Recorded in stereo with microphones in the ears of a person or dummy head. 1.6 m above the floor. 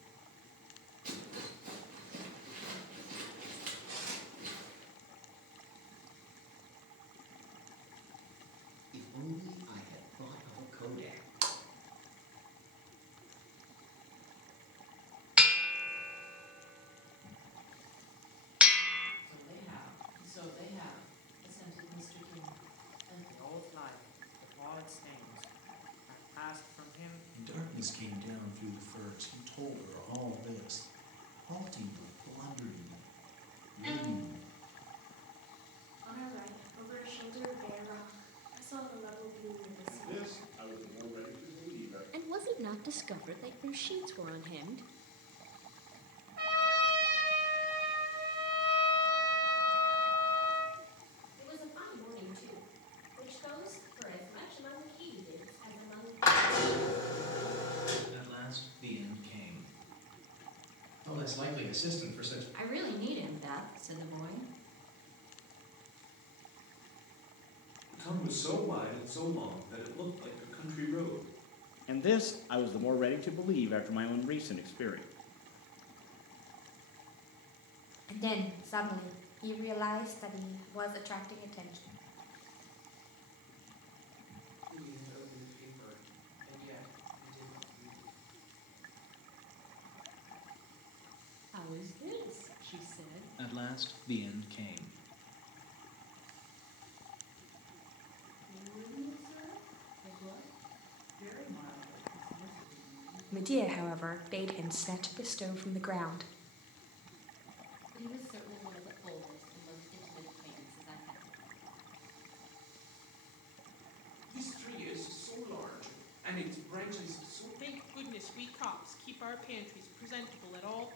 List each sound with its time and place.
1.0 s a rattle: 50° right (ahead or behind), 2.0 m
3.9 s cutlery clinking: 70° right (ahead or behind), 3.5 m
8.9 s a man speaking: 60° right (ahead or behind), 1.3 m
11.4 s a splash: 65° right (ahead or behind), 1.1 m
15.4 s a bell: 5° right (ahead or behind), 0.9 m
19.2 s a woman speaking: 5° left (ahead or behind), 4 m
23.3 s a man speaking: 55° left (ahead or behind), 0.9 m
27.3 s a man speaking: 75° right (ahead or behind), 1.7 m
33.8 s a violin: 5° right (ahead or behind), 2.5 m
36.0 s a woman speaking: 40° right (ahead or behind), 1.9 m
39.9 s a man speaking: 35° right (ahead or behind), 3.5 m
42.1 s a woman speaking: 55° right (ahead or behind), 0.6 m
46.4 s a trumpet: 55° right (ahead or behind), 2.5 m
51.4 s a woman speaking: 30° left (ahead or behind), 4 m
56.2 s a drill: 20° left (ahead or behind), 3.5 m
58.1 s a man speaking: 45° right (ahead or behind), 4.5 m
61.0 s a man speaking: 40° right (ahead or behind), 4.5 m
62.5 s a woman speaking: 75° right (ahead or behind), 1.4 m
67.9 s a man speaking: 15° left (ahead or behind), 3 m
71.9 s a man speaking: 80° left, 0.5 m
78.1 s a woman speaking: 20° left (ahead or behind), 1.2 m
84.7 s a woman speaking: 55° right (ahead or behind), 4.5 m
91.5 s a woman speaking: 55° right (ahead or behind), 1.2 m
93.4 s a man speaking: 25° left (ahead or behind), 0.8 m
98.5 s a woman speaking: 20° right (ahead or behind), 5 m
103.3 s a woman speaking: centre (ahead or behind), 0.8 m
107.9 s a woman speaking: 10° left (ahead or behind), 1.8 m
114.3 s a woman speaking: 40° right (ahead or behind), 4 m
117.6 s a woman speaking: 40° left (ahead or behind), 0.7 m